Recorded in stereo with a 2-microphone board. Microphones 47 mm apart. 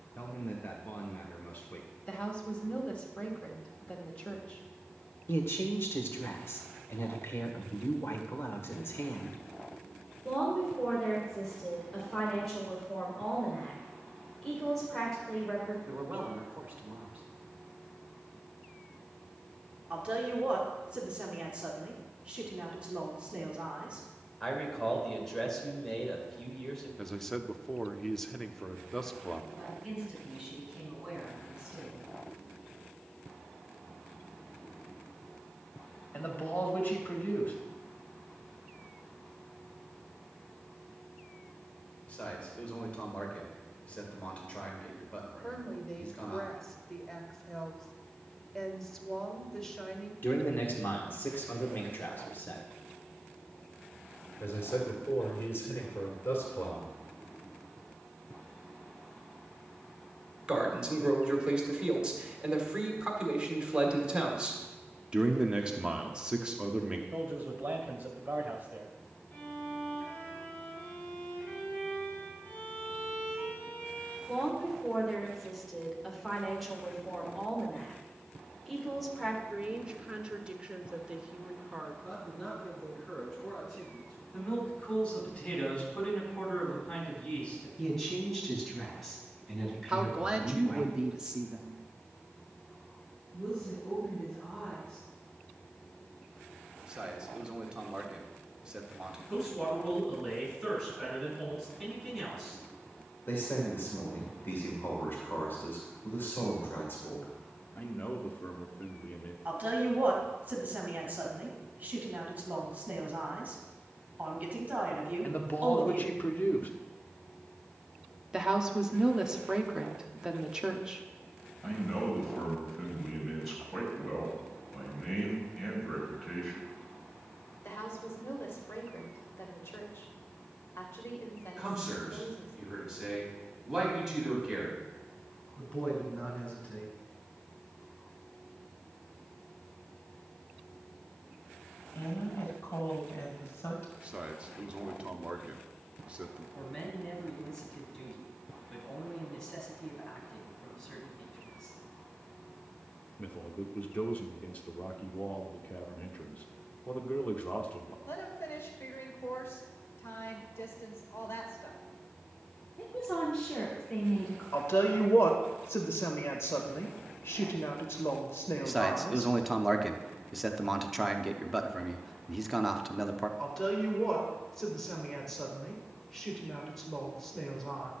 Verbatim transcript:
Tell him that that bond matter must wait. The house was no less fragrant than the church. He had changed his dress and had a pair of new white gloves in his hand. Long before there existed a financial reform almanac, Eagles practically record. They were well on their course to Mars. I'll tell you what, said the Semiad suddenly, shooting out its long snail's eyes. I recall the address you made a few years ago. As I said before, he is heading for a dust cloud. But instantly she became aware of the mistake. And the balls which he produced. Besides, it was only Tom Larkin. He sent them on to try and get your butt. Currently, they grasped the axe helves and swung the shining. During the next month, six hundred mink traps were set. As I said before, he is heading for a dust cloud. Gardens and groves replaced the fields, and the free population fled to the towns. During the next mile, six other mink soldiers with lanterns at the guardhouse there. Long before there existed a financial reform almanac, Eagles practiced strange contradictions of the human heart. God did not give them courage or activity. The milk cools the potatoes, put in a quarter of a pint of yeast. He had changed his dress, and had a how glad you would be to see them. Wilson opened his eyes. Besides, it was only Tom Larkin who set them on. Coast water will allay thirst better than almost anything else. They sang this morning, these impoverished choristers, with a solemn transport. I know the firm of Finley and it. I'll tell you what, said the Semiad suddenly, shooting out its long snail's eyes. I'm getting tired of you. And the ball which he produced. The house was no less fragrant than the church. I know the firm of Finley and it's quite well, by name and reputation. The house was no less fragrant than the church. After the incense. Come, sirs, you heard him say, light me to their garret. The boy did not hesitate. Anna had called at the sun. Besides, it was only Tom Larkin who set them. For men never elicited duty, but only a necessity of acting from certain interests. Mythologic was dozing against the rocky wall of the cavern entrance, while the girl exhausted. Let him finish figuring course, time, distance, all that stuff. It was on shirts they made a. I'll tell you what, said the Semiad suddenly, shooting out its long snail. Besides, it was only Tom Larkin who sent them on to try and get your butt from you, and he's gone off to another part. I'll tell you what, said the Semiad suddenly, shooting out its long snail's eye.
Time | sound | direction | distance
0.1 | a man speaking | 40° left (ahead or behind) | 1.0 m
2.1 | a woman speaking | 35° left (ahead or behind) | 1.4 m
5.3 | a woman speaking | 60° left (ahead or behind) | 1.5 m
10.2 | a woman speaking | 5° left (ahead or behind) | 1.9 m
15.9 | a man speaking | 35° right (ahead or behind) | 1.5 m
19.9 | a woman speaking | 25° right (ahead or behind) | 1.7 m
24.4 | a man speaking | 5° left (ahead or behind) | 2 m
27.0 | a man speaking | 5° left (ahead or behind) | 0.7 m
29.5 | a woman speaking | 15° right (ahead or behind) | 5 m
36.1 | a man speaking | 40° left (ahead or behind) | 2.5 m
42.1 | a man speaking | 25° left (ahead or behind) | 2.5 m
45.4 | a woman speaking | 10° left (ahead or behind) | 1.5 m
50.2 | a man speaking | 45° left (ahead or behind) | 1.9 m
54.4 | a man speaking | 55° left (ahead or behind) | 2.5 m
60.5 | a man speaking | 20° right (ahead or behind) | 1.9 m
65.1 | a man speaking | 20° right (ahead or behind) | 0.8 m
67.1 | a man speaking | 45° right (ahead or behind) | 2 m
69.3 | a violin | 35° left (ahead or behind) | 3.5 m
74.3 | a woman speaking | centre (ahead or behind) | 2.0 m
79.5 | a woman speaking | 20° right (ahead or behind) | 1.1 m
82.0 | a man speaking | centre (ahead or behind) | 5 m
84.3 | a man speaking | 20° left (ahead or behind) | 4 m
87.8 | a woman speaking | centre (ahead or behind) | 5 m
89.9 | a woman speaking | 20° right (ahead or behind) | 0.8 m
93.3 | a woman speaking | 10° left (ahead or behind) | 5.5 m
96.8 | a man speaking | 20° right (ahead or behind) | 1.3 m
99.3 | a man speaking | centre (ahead or behind) | 5.5 m
103.3 | a man speaking | 45° left (ahead or behind) | 2 m
107.8 | a man speaking | 35° left (ahead or behind) | 0.8 m
109.5 | a woman speaking | 40° right (ahead or behind) | 2.5 m
115.2 | a man speaking | 40° left (ahead or behind) | 1.0 m
118.3 | a woman speaking | 15° right (ahead or behind) | 1.0 m
121.6 | a man speaking | centre (ahead or behind) | 4 m
127.6 | a woman speaking | 65° left (ahead or behind) | 2 m
131.6 | a man speaking | 5° right (ahead or behind) | 4.5 m
135.6 | a man speaking | 20° left (ahead or behind) | 4.5 m
141.9 | a woman speaking | 70° left (ahead or behind) | 2.5 m
144.0 | a man speaking | 30° right (ahead or behind) | 0.9 m
146.5 | a man speaking | 10° left (ahead or behind) | 3.5 m
153.2 | a man speaking | 30° left (ahead or behind) | 1.0 m
158.1 | a woman speaking | 60° left (ahead or behind) | 1.7 m
162.8 | a woman speaking | 15° left (ahead or behind) | 1.5 m
164.5 | a woman speaking | 70° left (ahead or behind) | 1.7 m
168.6 | a man speaking | centre (ahead or behind) | 0.7 m
173.4 | a woman speaking | 5° left (ahead or behind) | 1.7 m